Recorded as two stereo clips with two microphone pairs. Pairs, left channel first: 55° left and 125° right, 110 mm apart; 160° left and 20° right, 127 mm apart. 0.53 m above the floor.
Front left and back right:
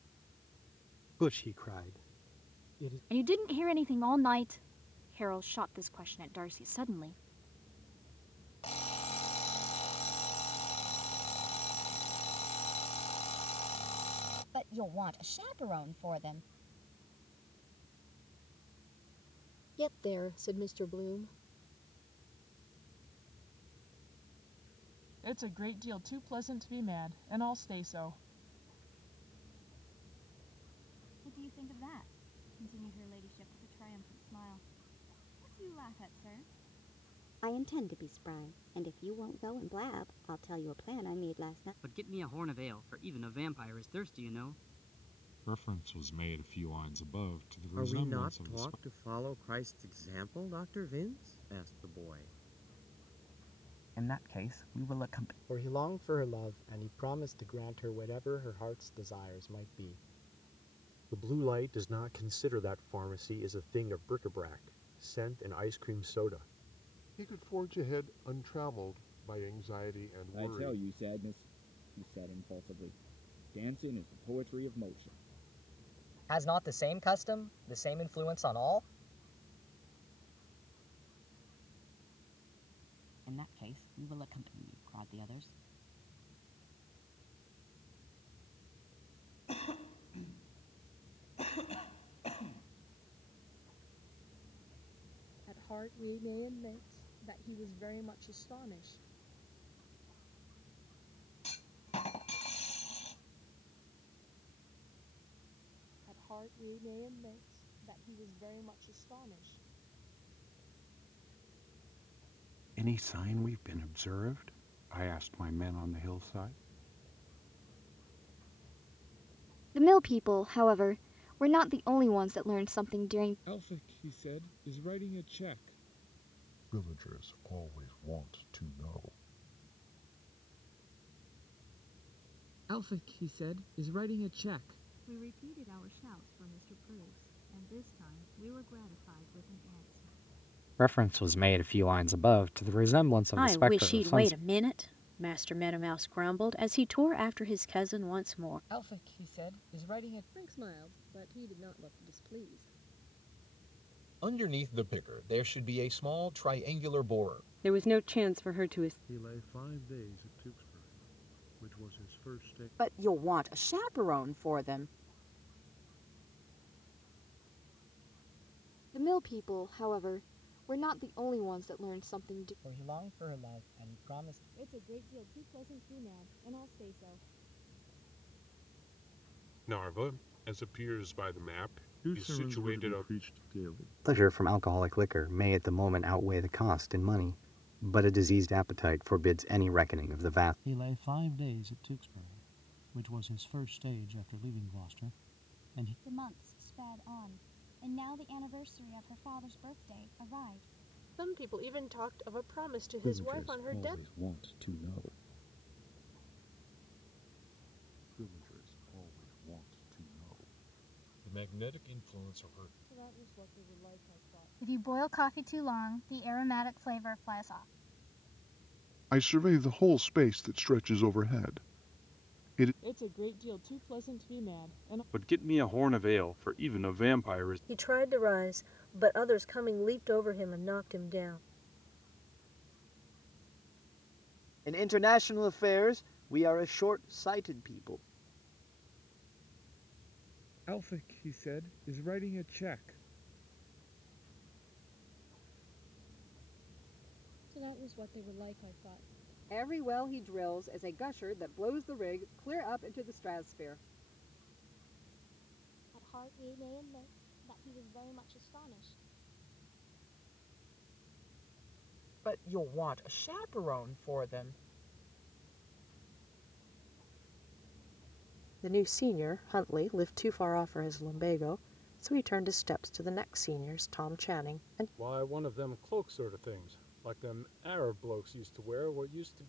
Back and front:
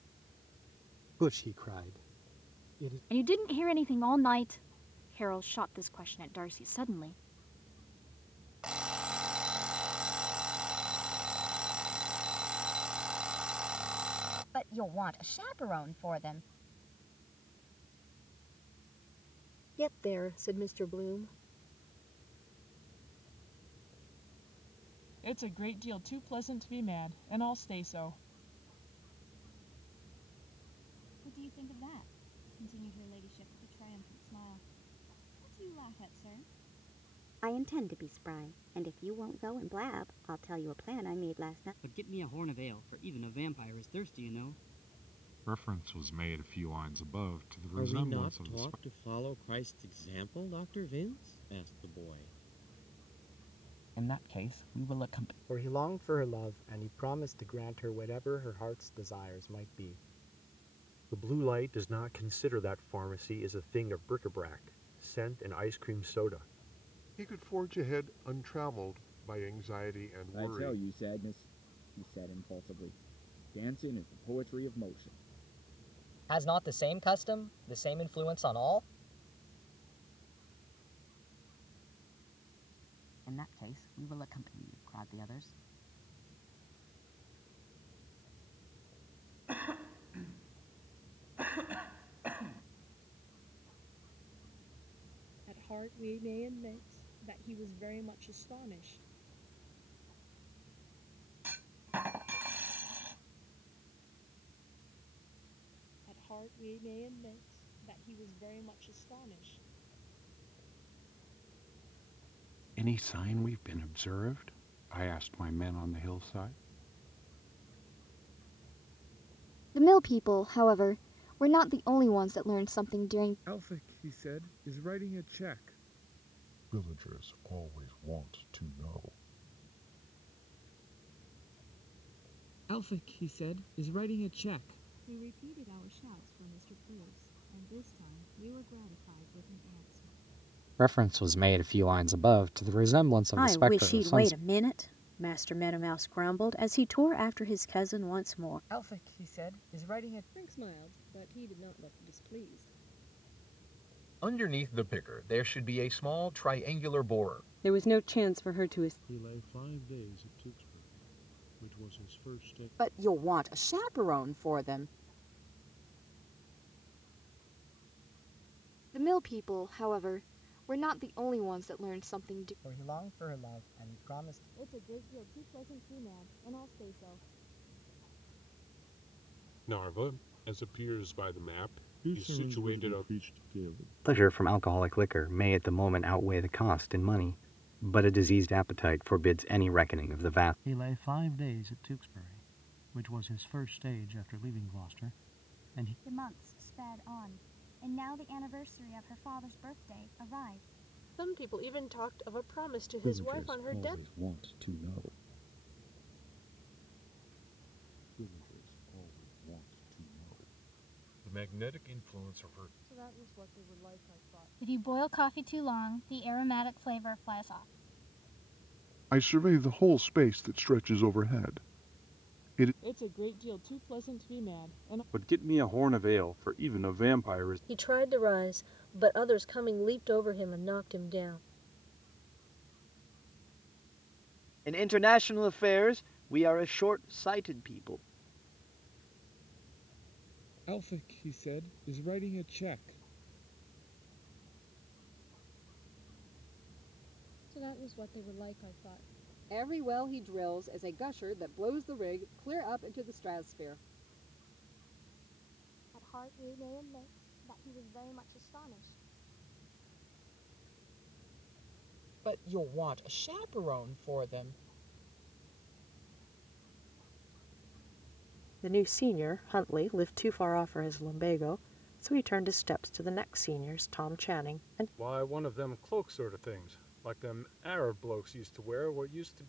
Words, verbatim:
Butch, he cried. It is... And you didn't hear anything all night? Carol shot this question at Darcy suddenly. But you'll want a chaperone for them. Get there, said Mister Bloom. It's a great deal too pleasant to be mad, and I'll stay so. What do you think of that? Continued her ladyship with a triumphant smile. What do you laugh at, sir? I intend to be spry, and if you won't go and blab, I'll tell you a plan I made last night. But get me a horn of ale, for even a vampire is thirsty, you know. Reference was made a few lines above to the Are resemblance of the... Are we not taught to follow Christ's example, Doctor Vince? Asked the boy. In that case, we will accompany. For he longed for her love, and he promised to grant her whatever her heart's desires might be. The blue light does not consider that pharmacy as a thing of bric-a-brac, scent and ice cream soda. He could forge ahead untrammeled by anxiety and worry. I tell you, Sadness, he said impulsively, dancing is the poetry of motion. Has not the same custom, the same influence on all? In that case, we will accompany you, cried the others. At heart, we may admit that he was very much astonished. At heart, we may admit that he was very much astonished. Any sign we've been observed? I asked my men on the hillside. The mill people, however, were not the only ones that learned something during... Elphick, he said, is writing a check. Villagers always want to know. Elphick, he said, is writing a check. We repeated our shouts for Mister Priggs, and this time we were gratified with an answer. Reference was made a few lines above to the resemblance of the spectre. I wish he'd wait a minute, Master Meadowmouse grumbled as he tore after his cousin once more. Elphick, he said, is writing a... Frank smiled, but he did not look displeased. Underneath the picker, there should be a small triangular borer. There was no chance for her to... He lay five days at Tewksbury, which was his first stay. But you'll want a chaperone for them. The mill people, however, were not the only ones that learned something. Do- For he longed for her love, and he promised... It's a great deal too pleasant to be mad, and I'll stay so. Narva, as appears by the map, is situated on... Pleasure from alcoholic liquor may at the moment outweigh the cost in money, but a diseased appetite forbids any reckoning of the vast... He lay five days at Tewksbury, which was his first stage after leaving Gloucester, and he... The months sped on. And now the anniversary of her father's birthday arrived. Some people even talked of a promise to his wife on her death. Villagers want to know. Villagers always want to know. The magnetic influence of her... So that was what they were like, I thought. If you boil coffee too long, the aromatic flavor flies off. I survey the whole space that stretches overhead. It it's a great deal too pleasant to be mad. And but get me a horn of ale, for even a vampire is... He tried to rise, but others coming leaped over him and knocked him down. In international affairs, we are a short-sighted people. Elphick, he said, is writing a check. So that was what they were like, I thought. Every well he drills is a gusher that blows the rig clear up into the stratosphere. At heart, we may admit that he was very much astonished. But you'll want a chaperone for them. The new senior, Huntley, lived too far off for his lumbago, so he turned his steps to the next seniors, Tom Channing, and... Why, one of them cloak sort of things. Like them Arab blokes used to wear what used to be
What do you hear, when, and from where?
1.2 s a man speaking: 35° right; by 3.0 s 25° left
3.1 s a woman speaking: 150° right
8.6 s an alarm clock: 60° left
14.5 s a woman speaking: 125° right
19.8 s a woman speaking: 90° left
25.2 s a woman speaking: 170° right
31.2 s a woman speaking: 130° left
37.4 s a woman speaking: 45° left
41.8 s a man speaking: 155° left
45.5 s a man speaking: 55° left
47.8 s a man speaking: 175° left
54.0 s a man speaking: 120° left
55.5 s a man speaking: 95° left
61.1 s a man speaking: 90° right
67.2 s a man speaking: 75° left
70.3 s a man speaking: 150° right
76.3 s a man speaking: 110° left
83.3 s a man speaking: 145° right
89.5 s a cough: 55° left
95.5 s a woman speaking: 5° left
101.4 s a clunk: 50° left
106.1 s a woman speaking: straight behind
112.8 s a man speaking: 140° right
119.8 s a woman speaking: 170° left
123.5 s a man speaking: 45° left
126.7 s a man speaking: 15° left
132.7 s a man speaking: 170° right
135.1 s a woman speaking: 55° right
140.8 s a man speaking: 10° right
143.4 s a woman speaking: 175° left
148.7 s a man speaking: 95° left
150.3 s a woman speaking: 175° right
154.2 s a man speaking: 125° right
157.6 s a woman speaking: straight behind
159.1 s a man speaking: 125° left
162.8 s a woman speaking: 75° right
168.9 s a woman speaking: 65° left
172.6 s a man speaking: 145° right
174.6 s a woman speaking: 145° right
179.7 s a man speaking: 150° left
182.0 s a man speaking: 25° right
184.1 s a man speaking: 140° right
190.7 s a man speaking: 100° right
196.1 s a woman speaking: 95° right
201.2 s a woman speaking: 160° right
203.0 s a man speaking: 20° left
208.2 s a man speaking: 155° left
211.2 s a man speaking: 50° left
212.8 s a woman speaking: 45° left
214.6 s a woman speaking: 115° left
219.1 s a man speaking: 70° right
222.8 s a woman speaking: 105° left
225.1 s a man speaking: 40° right
227.7 s a woman speaking: 65° right
234.7 s a man speaking: 85° left
240.7 s a man speaking: 125° left
247.5 s a woman speaking: 155° right
249.5 s a woman speaking: 10° right
255.9 s a woman speaking: 90° left
262.2 s a woman speaking: 15° right
268.6 s a woman speaking: 100° left
275.0 s a man speaking: 110° right